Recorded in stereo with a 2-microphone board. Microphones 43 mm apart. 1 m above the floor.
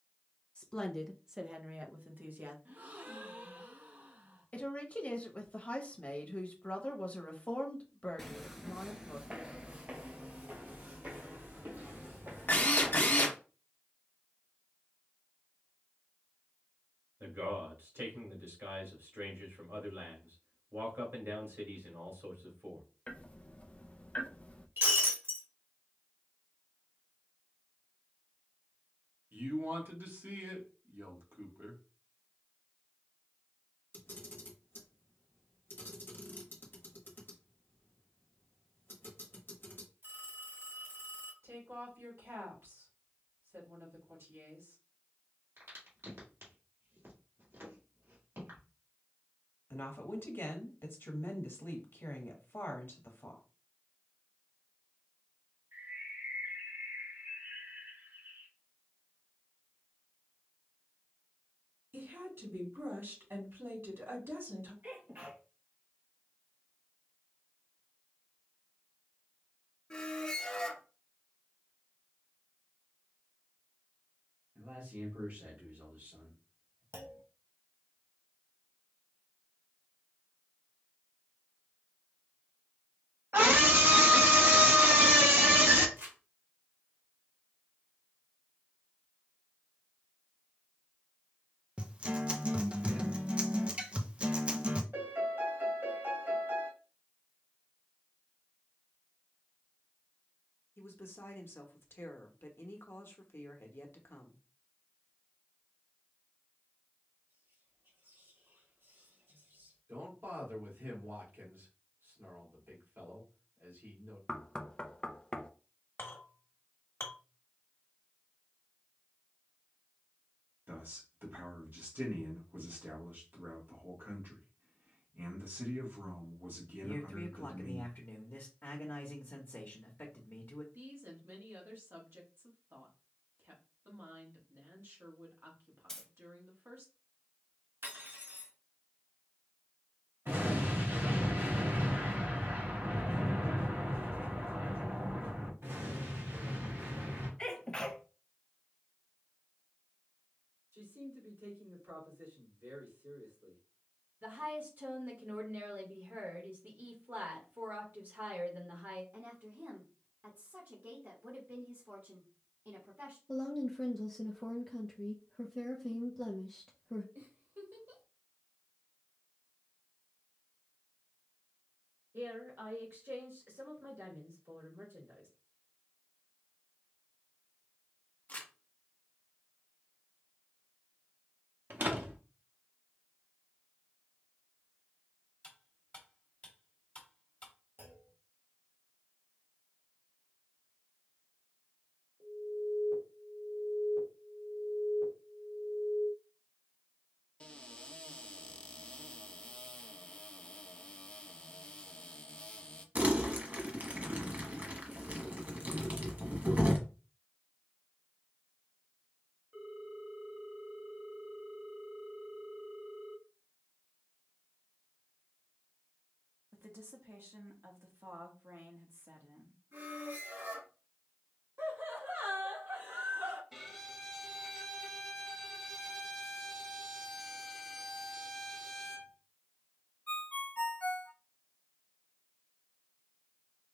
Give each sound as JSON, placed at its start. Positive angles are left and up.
{"t": 0.6, "sound": "a woman speaking", "side_deg": 30, "distance_m": 0.6}
{"t": 2.6, "sound": "a gasp", "side_deg": -45, "distance_m": 0.7}
{"t": 4.5, "sound": "a woman speaking", "side_deg": 35, "distance_m": 0.8}
{"t": 8.2, "sound": "footsteps", "side_deg": 5, "distance_m": 1.1}
{"t": 12.5, "sound": "a drill", "side_deg": 45, "distance_m": 0.9}
{"t": 17.2, "sound": "a man speaking", "side_deg": -80, "distance_m": 2.5}
{"t": 23.1, "sound": "ticking", "side_deg": 30, "distance_m": 0.5}
{"t": 24.8, "sound": "breaking glass", "side_deg": -70, "distance_m": 1.7}
{"t": 29.3, "sound": "a man speaking", "side_deg": -60, "distance_m": 1.5}
{"t": 33.9, "sound": "a camera shutter", "side_deg": 55, "distance_m": 1.2}
{"t": 40.0, "sound": "a phone ringing", "side_deg": -80, "distance_m": 3.5}
{"t": 41.4, "sound": "a woman speaking", "side_deg": -80, "distance_m": 3.0}
{"t": 45.6, "sound": "a crack", "side_deg": -85, "distance_m": 2.0}
{"t": 49.7, "sound": "a woman speaking", "side_deg": 70, "distance_m": 1.3}
{"t": 55.7, "sound": "a bird", "side_deg": -65, "distance_m": 2.5}
{"t": 61.9, "sound": "a woman speaking", "side_deg": -70, "distance_m": 2.5}
{"t": 64.8, "sound": "a sneeze", "side_deg": -55, "distance_m": 1.0}
{"t": 69.9, "sound": "a squeak", "side_deg": 20, "distance_m": 0.6}
{"t": 74.5, "sound": "a man speaking", "side_deg": -60, "distance_m": 1.6}
{"t": 76.9, "sound": "a clunk", "side_deg": -85, "distance_m": 0.6}
{"t": 83.3, "sound": "a scream", "side_deg": -60, "distance_m": 1.4}
{"t": 86.0, "sound": "crumpling", "side_deg": -70, "distance_m": 2.0}
{"t": 91.8, "sound": "a guitar", "side_deg": -30, "distance_m": 0.6}
{"t": 94.9, "sound": "a piano", "side_deg": -60, "distance_m": 1.8}
{"t": 100.8, "sound": "a woman speaking", "side_deg": 65, "distance_m": 1.0}
{"t": 107.3, "sound": "whispering", "side_deg": -65, "distance_m": 2.5}
{"t": 109.9, "sound": "a man speaking", "side_deg": -75, "distance_m": 3.0}
{"t": 114.3, "sound": "knocking", "side_deg": 20, "distance_m": 0.5}
{"t": 116.0, "sound": "a clink", "side_deg": 65, "distance_m": 1.1}
{"t": 120.7, "sound": "a man speaking", "side_deg": -60, "distance_m": 1.5}
{"t": 126.8, "sound": "a man speaking", "side_deg": 60, "distance_m": 0.9}
{"t": 130.7, "sound": "a woman speaking", "side_deg": -65, "distance_m": 1.6}
{"t": 135.9, "sound": "a dropped coin", "side_deg": 10, "distance_m": 0.8}
{"t": 137.8, "sound": "cutlery clinking", "side_deg": -70, "distance_m": 3.0}
{"t": 140.2, "sound": "an explosion", "side_deg": -80, "distance_m": 2.0}
{"t": 145.6, "sound": "an explosion", "side_deg": -75, "distance_m": 2.5}
{"t": 147.4, "sound": "a sneeze", "side_deg": 20, "distance_m": 0.8}
{"t": 150.7, "sound": "a man speaking", "side_deg": -80, "distance_m": 3.0}
{"t": 154.2, "sound": "a woman speaking", "side_deg": -50, "distance_m": 1.4}
{"t": 159.1, "sound": "a woman speaking", "side_deg": -55, "distance_m": 1.3}
{"t": 163.3, "sound": "a woman speaking", "side_deg": 10, "distance_m": 0.7}
{"t": 167.2, "sound": "a giggle", "side_deg": -75, "distance_m": 2.0}
{"t": 172.1, "sound": "a woman speaking", "side_deg": -85, "distance_m": 2.5}
{"t": 178.3, "sound": "crumpling", "side_deg": 40, "distance_m": 0.9}
{"t": 181.7, "sound": "a door slam", "side_deg": -55, "distance_m": 0.7}
{"t": 185.4, "sound": "cutlery clinking", "side_deg": 30, "distance_m": 1.3}
{"t": 187.8, "sound": "a clunk", "side_deg": -70, "distance_m": 1.8}
{"t": 192.2, "sound": "an alarm", "side_deg": -80, "distance_m": 2.5}
{"t": 197.4, "sound": "a cupboard door", "side_deg": 30, "distance_m": 0.6}
{"t": 202.9, "sound": "crumpling", "side_deg": -40, "distance_m": 1.1}
{"t": 209.5, "sound": "a ringtone", "side_deg": -25, "distance_m": 0.9}
{"t": 216.5, "sound": "a woman speaking", "side_deg": -70, "distance_m": 1.4}
{"t": 219.7, "sound": "a squeak", "side_deg": -75, "distance_m": 3.0}
{"t": 221.6, "sound": "laughter", "side_deg": -70, "distance_m": 1.5}
{"t": 223.5, "sound": "a violin", "side_deg": -5, "distance_m": 1.2}
{"t": 230.1, "sound": "a ringtone", "side_deg": 35, "distance_m": 0.6}